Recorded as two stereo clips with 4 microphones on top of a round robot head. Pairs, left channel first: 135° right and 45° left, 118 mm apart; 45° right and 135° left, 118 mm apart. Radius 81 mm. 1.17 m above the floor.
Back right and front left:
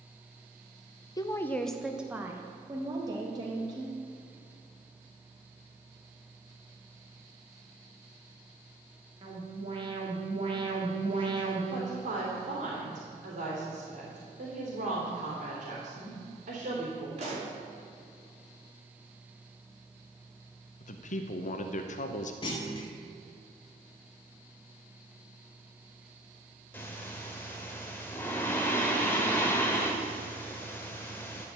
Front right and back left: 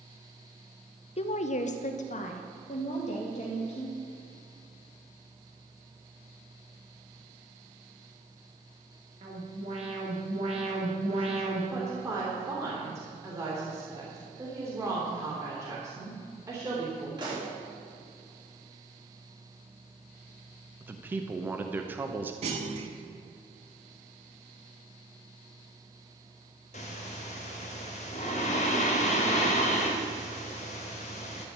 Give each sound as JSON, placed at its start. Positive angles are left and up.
{"t": 1.2, "sound": "a woman speaking", "azimuth_deg": -80, "distance_m": 0.8}
{"t": 9.2, "sound": "an alarm", "azimuth_deg": 95, "distance_m": 2.5}
{"t": 11.7, "sound": "a woman speaking", "azimuth_deg": 65, "distance_m": 3.5}
{"t": 17.2, "sound": "a pop", "azimuth_deg": 80, "distance_m": 4.0}
{"t": 20.8, "sound": "a man speaking", "azimuth_deg": -150, "distance_m": 0.8}
{"t": 22.4, "sound": "a clunk", "azimuth_deg": 175, "distance_m": 1.5}
{"t": 26.7, "sound": "breathing", "azimuth_deg": -60, "distance_m": 1.1}